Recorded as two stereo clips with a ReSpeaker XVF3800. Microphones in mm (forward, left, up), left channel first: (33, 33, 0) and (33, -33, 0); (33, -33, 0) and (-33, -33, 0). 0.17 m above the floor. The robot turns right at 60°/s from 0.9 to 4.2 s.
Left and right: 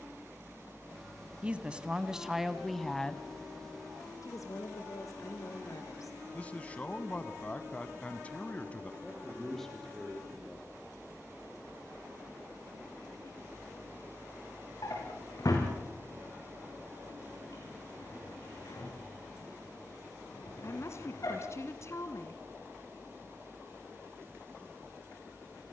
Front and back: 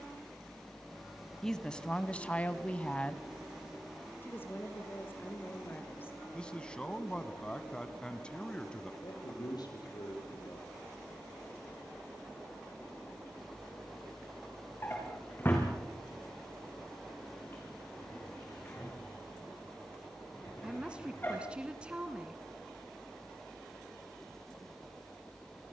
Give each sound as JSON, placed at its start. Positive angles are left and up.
{"t": 1.4, "sound": "a woman speaking", "azimuth_deg": -70, "distance_m": 1.0}
{"t": 4.2, "sound": "a woman speaking", "azimuth_deg": 55, "distance_m": 3.0}
{"t": 6.3, "sound": "a man speaking", "azimuth_deg": 55, "distance_m": 1.1}
{"t": 9.0, "sound": "a man speaking", "azimuth_deg": 5, "distance_m": 6.0}
{"t": 14.8, "sound": "a drawer", "azimuth_deg": 60, "distance_m": 6.0}
{"t": 20.6, "sound": "a woman speaking", "azimuth_deg": 110, "distance_m": 1.8}